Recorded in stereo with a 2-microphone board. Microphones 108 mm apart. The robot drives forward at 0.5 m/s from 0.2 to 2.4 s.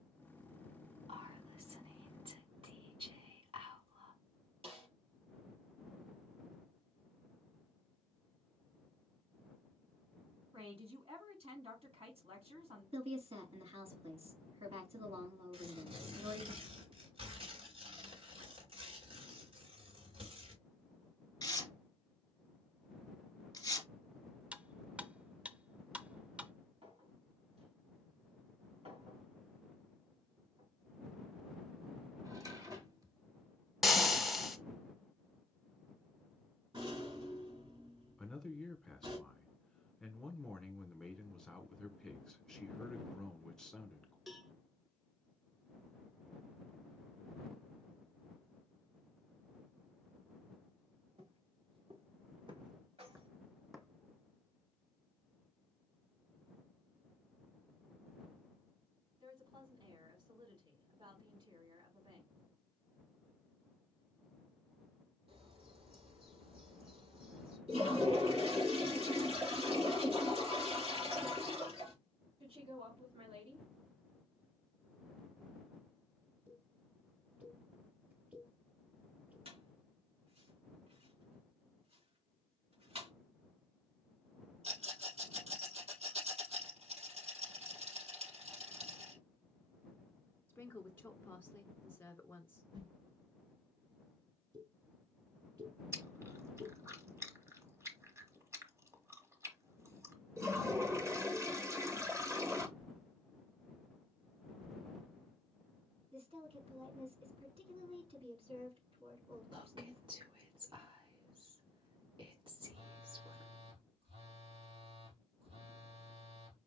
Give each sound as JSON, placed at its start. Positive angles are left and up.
{"t": 1.1, "sound": "whispering", "side_deg": -65, "distance_m": 4.0}
{"t": 4.6, "sound": "a snare drum", "side_deg": -60, "distance_m": 3.5}
{"t": 10.5, "sound": "a woman speaking", "side_deg": -65, "distance_m": 3.5}
{"t": 12.9, "sound": "a woman speaking", "side_deg": -65, "distance_m": 4.0}
{"t": 15.5, "sound": "tearing paper", "side_deg": -65, "distance_m": 3.0}
{"t": 21.4, "sound": "tearing paper", "side_deg": 35, "distance_m": 1.2}
{"t": 24.5, "sound": "cutlery clinking", "side_deg": -10, "distance_m": 0.5}
{"t": 26.8, "sound": "a clink", "side_deg": -65, "distance_m": 3.0}
{"t": 32.2, "sound": "a drawer", "side_deg": -35, "distance_m": 1.1}
{"t": 33.8, "sound": "frying", "side_deg": 0, "distance_m": 0.7}
{"t": 36.7, "sound": "a rattle", "side_deg": -50, "distance_m": 3.5}
{"t": 38.2, "sound": "a man speaking", "side_deg": 5, "distance_m": 1.0}
{"t": 44.3, "sound": "a cowbell", "side_deg": 0, "distance_m": 0.6}
{"t": 51.2, "sound": "footsteps", "side_deg": -70, "distance_m": 1.6}
{"t": 53.0, "sound": "keys jangling", "side_deg": -65, "distance_m": 1.9}
{"t": 59.2, "sound": "a woman speaking", "side_deg": -45, "distance_m": 4.0}
{"t": 65.3, "sound": "a bird", "side_deg": -60, "distance_m": 4.5}
{"t": 67.7, "sound": "a toilet flushing", "side_deg": -60, "distance_m": 3.5}
{"t": 72.4, "sound": "a woman speaking", "side_deg": -65, "distance_m": 2.5}
{"t": 76.5, "sound": "a pop", "side_deg": -15, "distance_m": 1.5}
{"t": 79.5, "sound": "a squeak", "side_deg": -65, "distance_m": 3.0}
{"t": 84.6, "sound": "a rattle", "side_deg": -80, "distance_m": 4.0}
{"t": 90.5, "sound": "a woman speaking", "side_deg": 20, "distance_m": 0.8}
{"t": 92.7, "sound": "a whoosh", "side_deg": -45, "distance_m": 1.8}
{"t": 94.5, "sound": "a pop", "side_deg": -40, "distance_m": 3.0}
{"t": 95.9, "sound": "chewing", "side_deg": -25, "distance_m": 1.1}
{"t": 100.4, "sound": "a toilet flushing", "side_deg": -25, "distance_m": 1.0}
{"t": 102.8, "sound": "a whoosh", "side_deg": -60, "distance_m": 4.0}
{"t": 106.1, "sound": "a woman speaking", "side_deg": -60, "distance_m": 4.5}
{"t": 109.5, "sound": "whispering", "side_deg": -50, "distance_m": 2.5}
{"t": 112.7, "sound": "a phone buzzing", "side_deg": -60, "distance_m": 3.5}